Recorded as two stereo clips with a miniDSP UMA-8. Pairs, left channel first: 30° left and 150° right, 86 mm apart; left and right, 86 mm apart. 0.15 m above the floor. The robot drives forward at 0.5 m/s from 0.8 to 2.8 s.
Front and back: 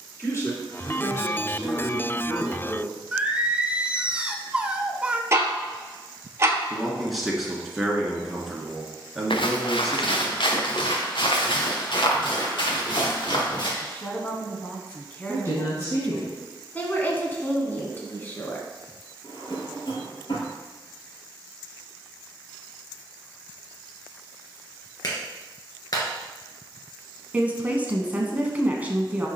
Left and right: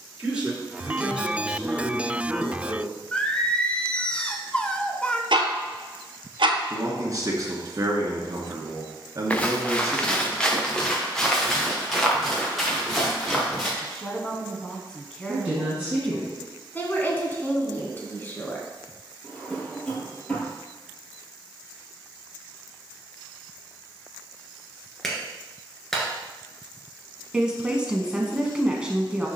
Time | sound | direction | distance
0.2 | a man speaking | 15° right | 2.5 m
3.1 | singing | 150° left | 0.5 m
5.3 | ticking | 90° right | 1.0 m
6.7 | a man speaking | 60° right | 1.7 m
9.3 | footsteps | 15° left | 1.3 m
13.8 | a woman speaking | 30° left | 1.0 m
15.3 | a woman speaking | 20° right | 2.5 m
16.8 | a woman speaking | 65° left | 1.2 m
19.2 | a drawer | 15° left | 2 m
25.0 | a clap | 5° left | 1.8 m
27.3 | a woman speaking | 145° right | 1.0 m